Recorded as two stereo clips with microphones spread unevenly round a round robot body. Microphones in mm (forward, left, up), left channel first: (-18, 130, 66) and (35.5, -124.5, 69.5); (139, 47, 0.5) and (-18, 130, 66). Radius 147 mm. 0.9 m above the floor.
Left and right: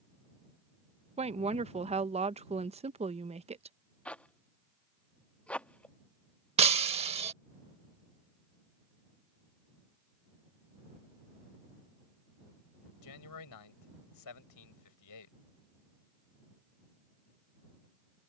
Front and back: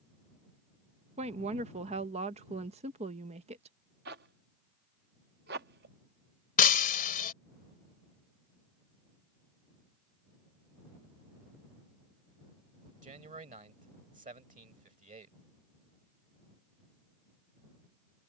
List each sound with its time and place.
1.2 s a woman speaking: 140° right
4.0 s a zipper: 170° right
6.6 s breaking glass: 60° right
13.0 s a man speaking: 105° left